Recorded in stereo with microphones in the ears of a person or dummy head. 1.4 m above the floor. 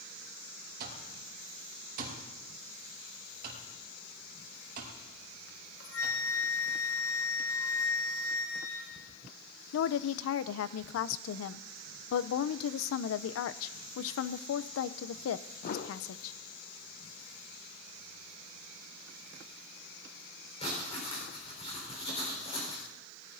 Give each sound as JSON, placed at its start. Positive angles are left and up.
{"t": 0.8, "sound": "an alarm clock", "side_deg": -45, "distance_m": 2.5}
{"t": 5.5, "sound": "a flute", "side_deg": 70, "distance_m": 1.7}
{"t": 9.7, "sound": "a woman speaking", "side_deg": 70, "distance_m": 0.5}
{"t": 15.6, "sound": "a whoosh", "side_deg": 40, "distance_m": 0.6}
{"t": 20.6, "sound": "writing", "side_deg": 25, "distance_m": 4.5}